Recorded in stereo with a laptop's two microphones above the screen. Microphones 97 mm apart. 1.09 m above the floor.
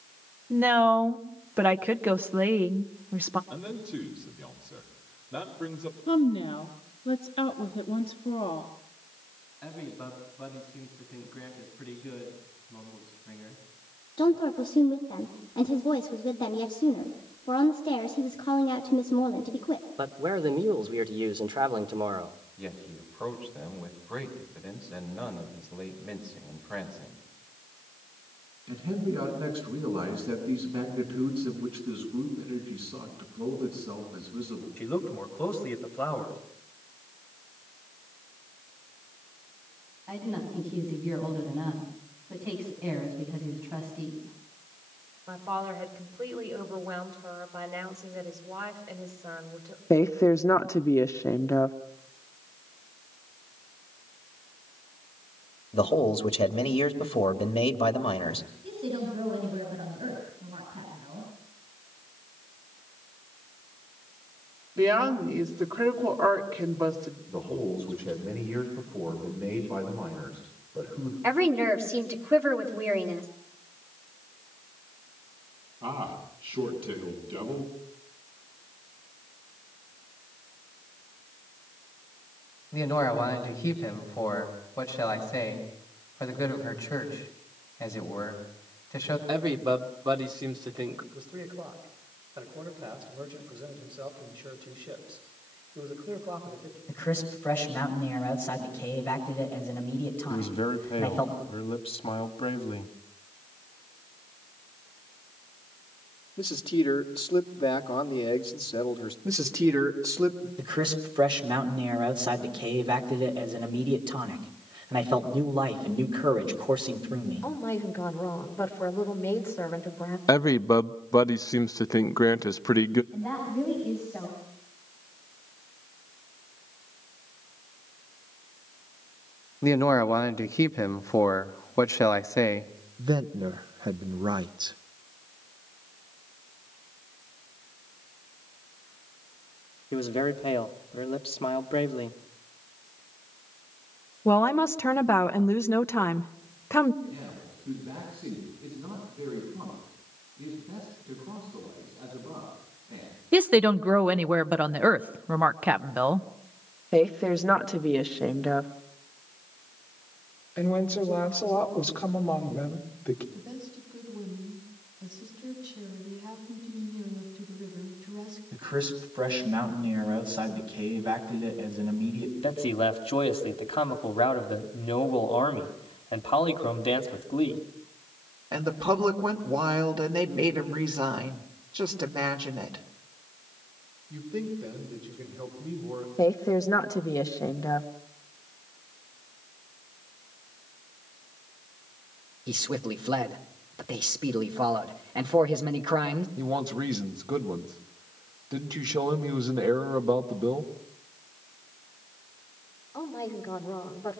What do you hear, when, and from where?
0.5 s a woman speaking: 20° right (ahead or behind), 0.9 m
3.5 s a man speaking: 10° right (ahead or behind), 3 m
6.1 s a woman speaking: 75° left (ahead or behind), 2.5 m
9.6 s a man speaking: 10° left (ahead or behind), 8 m
14.2 s a woman speaking: 60° left (ahead or behind), 2 m
20.0 s a man speaking: 50° right (ahead or behind), 1.5 m
22.6 s a man speaking: 5° right (ahead or behind), 4.5 m
28.7 s a man speaking: 65° right (ahead or behind), 9 m
34.8 s a man speaking: 10° left (ahead or behind), 5 m
40.1 s a woman speaking: 25° right (ahead or behind), 7.5 m
45.3 s a woman speaking: 40° right (ahead or behind), 4.5 m
49.9 s a woman speaking: 30° left (ahead or behind), 0.8 m
55.7 s a man speaking: 80° left, 2.5 m
58.6 s a woman speaking: 75° right (ahead or behind), 9 m
64.8 s a woman speaking: 40° right (ahead or behind), 2.5 m
67.3 s a man speaking: 20° right (ahead or behind), 4.5 m
71.2 s a woman speaking: 25° right (ahead or behind), 3 m
75.8 s a man speaking: 60° right (ahead or behind), 8.5 m
82.7 s a man speaking: 30° left (ahead or behind), 6 m
89.3 s a man speaking: 50° right (ahead or behind), 2 m
91.1 s a man speaking: 55° right (ahead or behind), 5 m
96.9 s a man speaking: 20° left (ahead or behind), 6.5 m
100.3 s a man speaking: 75° left (ahead or behind), 2 m
106.4 s a man speaking: 75° left (ahead or behind), 1.8 m
109.2 s a man speaking: 35° right (ahead or behind), 1.6 m
110.6 s a man speaking: 55° right (ahead or behind), 3 m
117.4 s a woman speaking: 20° left (ahead or behind), 3 m
120.3 s a man speaking: 35° left (ahead or behind), 0.6 m
123.1 s a woman speaking: 5° right (ahead or behind), 7 m
129.6 s a man speaking: 35° left (ahead or behind), 0.7 m
133.0 s a man speaking: 50° right (ahead or behind), 0.5 m
139.9 s a man speaking: 75° left (ahead or behind), 1.1 m
144.2 s a woman speaking: 25° left (ahead or behind), 0.8 m
147.0 s a man speaking: 60° right (ahead or behind), 9.5 m
153.3 s a woman speaking: 15° right (ahead or behind), 0.5 m
156.9 s a woman speaking: 5° right (ahead or behind), 0.9 m
160.6 s a woman speaking: 15° left (ahead or behind), 3 m
163.3 s a woman speaking: 45° right (ahead or behind), 7.5 m
168.5 s a man speaking: 55° right (ahead or behind), 6 m
172.4 s a man speaking: 80° left, 2.5 m
178.5 s a woman speaking: 55° right (ahead or behind), 2 m
184.1 s a man speaking: 50° right (ahead or behind), 5 m
186.2 s a woman speaking: 35° left (ahead or behind), 1.2 m
192.5 s a man speaking: 50° right (ahead or behind), 1.3 m
196.4 s a man speaking: 45° right (ahead or behind), 1.6 m
202.9 s a woman speaking: 30° left (ahead or behind), 3 m